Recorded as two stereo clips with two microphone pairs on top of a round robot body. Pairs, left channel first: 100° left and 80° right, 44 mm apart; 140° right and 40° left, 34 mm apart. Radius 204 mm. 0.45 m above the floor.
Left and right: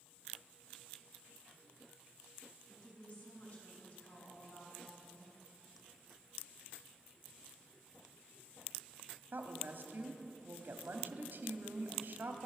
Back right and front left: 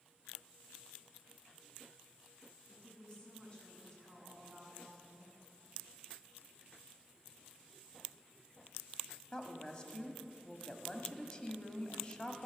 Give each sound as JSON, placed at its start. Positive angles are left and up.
{"t": 2.7, "sound": "a woman speaking", "azimuth_deg": 155, "distance_m": 5.0}
{"t": 9.3, "sound": "a woman speaking", "azimuth_deg": -85, "distance_m": 1.6}